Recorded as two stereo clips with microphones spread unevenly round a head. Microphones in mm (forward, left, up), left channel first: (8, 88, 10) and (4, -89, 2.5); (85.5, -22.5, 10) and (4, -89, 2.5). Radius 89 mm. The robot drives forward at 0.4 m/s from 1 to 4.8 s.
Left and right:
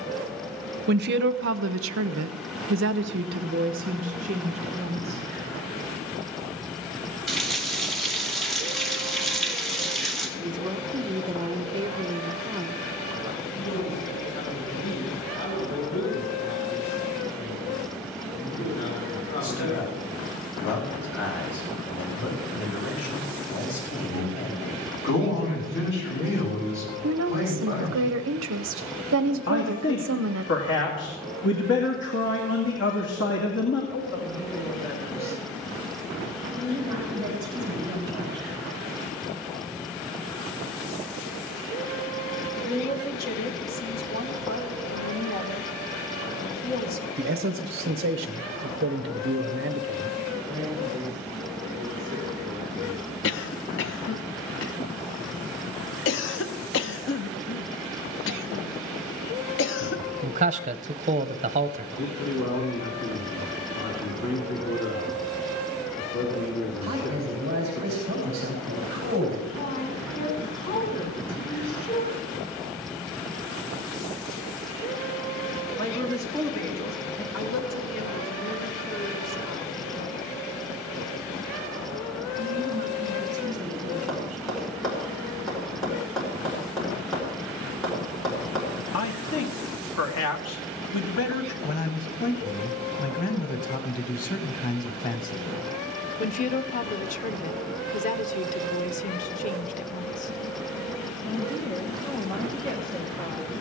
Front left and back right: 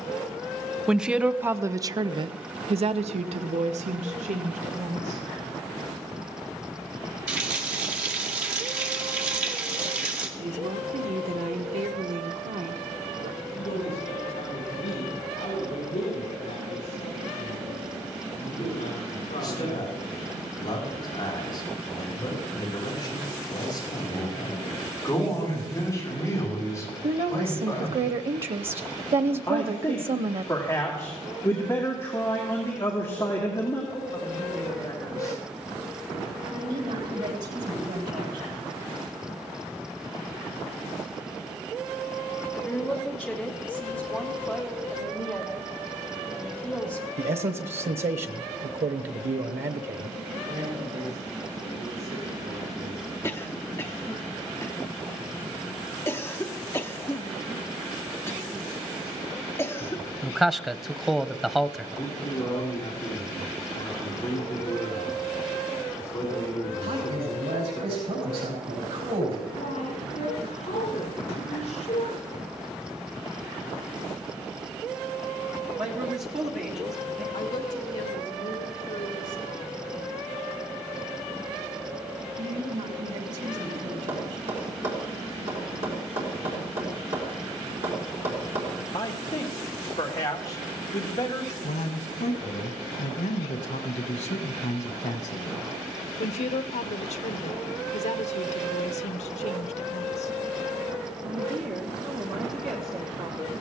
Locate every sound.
0.9 s a woman speaking: 55° right, 0.8 m; by 5.2 s 150° right, 1.3 m
7.3 s a running tap: 175° left, 1.9 m
10.4 s a woman speaking: 155° right, 0.9 m
13.4 s a man speaking: 60° left, 5.5 m
19.4 s a man speaking: 100° left, 7.5 m
24.1 s a man speaking: 115° left, 9.5 m
27.0 s a woman speaking: 105° right, 0.7 m
29.5 s a man speaking: 110° left, 2.5 m
33.9 s a woman speaking: 110° left, 6 m
36.5 s a woman speaking: 160° right, 8.5 m
42.5 s a woman speaking: 130° left, 1.9 m
47.2 s a man speaking: 130° right, 0.8 m
50.5 s a man speaking: 160° right, 3.5 m
53.2 s a cough: 115° left, 0.8 m
60.2 s a man speaking: 50° right, 0.5 m
62.0 s a man speaking: 100° left, 2.5 m
66.8 s a man speaking: 145° right, 6.5 m
69.5 s a woman speaking: 50° left, 5 m
75.8 s a man speaking: 160° left, 2 m
77.3 s a woman speaking: 80° left, 2.5 m
82.4 s a woman speaking: 145° right, 3.5 m
84.1 s tapping: 175° left, 4 m
88.9 s a man speaking: 95° left, 1.9 m
91.6 s a man speaking: 40° left, 1.6 m
96.2 s a woman speaking: 40° left, 0.6 m
101.2 s a woman speaking: 155° left, 1.4 m